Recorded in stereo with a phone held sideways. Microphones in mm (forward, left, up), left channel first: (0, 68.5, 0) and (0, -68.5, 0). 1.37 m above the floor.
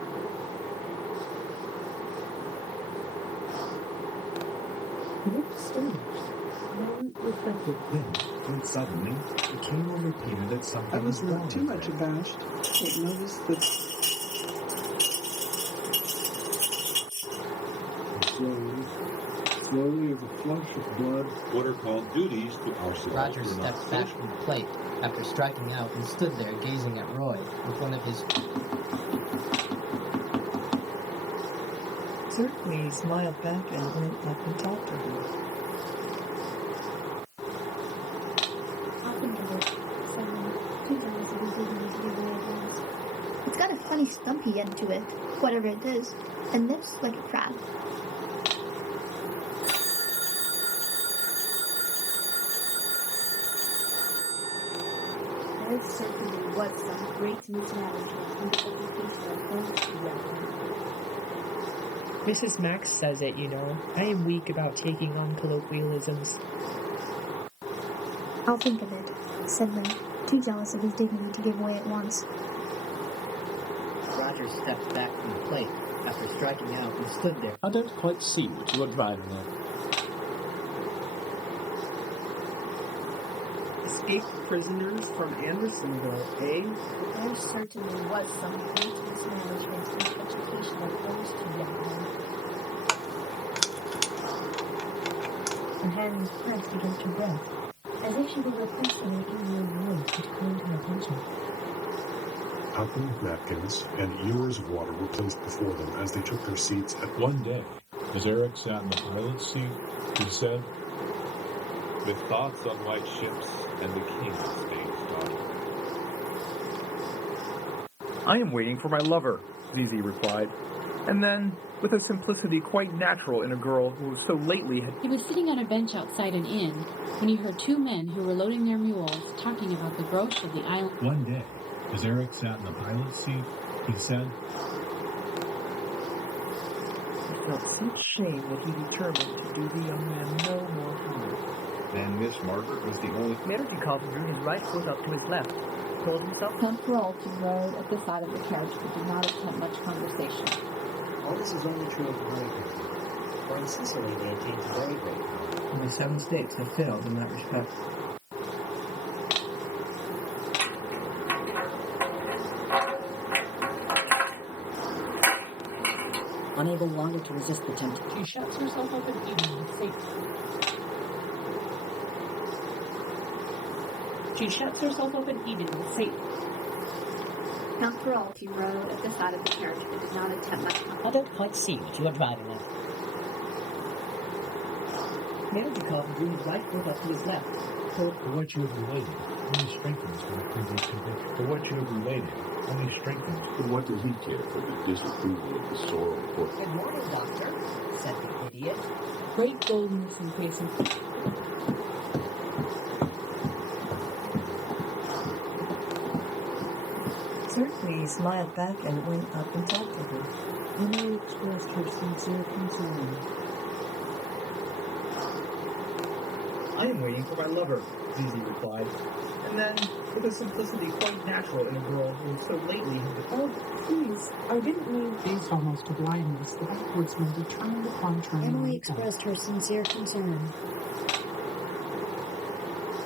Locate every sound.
5.2 s a woman speaking: 60° left (ahead or behind), 1.3 m; by 7.8 s 35° left (ahead or behind), 3 m
7.9 s a man speaking: 40° left (ahead or behind), 3 m
10.9 s a woman speaking: 25° left (ahead or behind), 1.4 m
12.6 s a clink: 50° left (ahead or behind), 2.5 m
18.1 s a man speaking: 65° left (ahead or behind), 2.5 m
21.5 s a man speaking: 65° left (ahead or behind), 3 m
23.1 s a man speaking: 30° right (ahead or behind), 0.9 m
28.4 s tapping: centre (ahead or behind), 1.3 m
32.3 s a woman speaking: 65° left (ahead or behind), 1.7 m
39.0 s a woman speaking: 80° right, 1.5 m
43.5 s a woman speaking: 70° right (ahead or behind), 0.9 m
49.6 s a phone ringing: 45° left (ahead or behind), 0.8 m
55.6 s a woman speaking: 15° right (ahead or behind), 0.9 m
62.3 s a woman speaking: 70° left (ahead or behind), 0.6 m
68.5 s a woman speaking: 20° left (ahead or behind), 0.8 m
74.2 s a man speaking: 75° left (ahead or behind), 1.8 m
77.6 s a man speaking: 35° left (ahead or behind), 0.7 m
83.8 s a woman speaking: 65° right (ahead or behind), 0.8 m
87.1 s a woman speaking: 30° left (ahead or behind), 2 m
92.9 s keys jangling: 5° right (ahead or behind), 0.6 m
95.8 s a woman speaking: 40° left (ahead or behind), 3.5 m
102.7 s a man speaking: 25° left (ahead or behind), 1.6 m
107.2 s a man speaking: 45° right (ahead or behind), 1.0 m
112.0 s a man speaking: 50° right (ahead or behind), 1.0 m
118.3 s a man speaking: 15° left (ahead or behind), 0.6 m
125.0 s a woman speaking: 40° left (ahead or behind), 1.0 m
131.0 s a man speaking: 80° right, 1.7 m
137.3 s a woman speaking: 15° right (ahead or behind), 0.7 m
141.9 s a man speaking: 70° left (ahead or behind), 2 m
143.4 s a man speaking: 15° left (ahead or behind), 0.5 m
146.6 s a woman speaking: 35° right (ahead or behind), 0.7 m
151.2 s a man speaking: 25° left (ahead or behind), 1.6 m
155.7 s a man speaking: 70° left (ahead or behind), 1.3 m
160.6 s scissors: 15° right (ahead or behind), 1.0 m
166.6 s a man speaking: 40° left (ahead or behind), 0.8 m
168.1 s a woman speaking: 40° left (ahead or behind), 3.5 m
174.3 s a woman speaking: 60° left (ahead or behind), 2.5 m
177.8 s a woman speaking: 75° right (ahead or behind), 1.4 m
181.0 s a man speaking: 55° left (ahead or behind), 0.7 m
185.5 s a man speaking: 60° left (ahead or behind), 1.4 m
188.2 s a man speaking: 35° left (ahead or behind), 2 m
191.4 s a man speaking: 10° right (ahead or behind), 1.1 m
193.6 s a man speaking: 35° right (ahead or behind), 0.9 m
196.6 s a man speaking: 45° left (ahead or behind), 3 m
199.4 s a woman speaking: 40° right (ahead or behind), 1.1 m
200.8 s running footsteps: 20° right (ahead or behind), 1.6 m; by 207.2 s 35° left (ahead or behind), 4 m
207.5 s a woman speaking: 20° left (ahead or behind), 1.6 m
210.8 s a woman speaking: 50° right (ahead or behind), 0.7 m
216.8 s a man speaking: 70° right (ahead or behind), 1.3 m
223.3 s a woman speaking: 45° left (ahead or behind), 2.5 m
225.2 s a woman speaking: 40° left (ahead or behind), 2 m
228.4 s a woman speaking: 70° left (ahead or behind), 0.6 m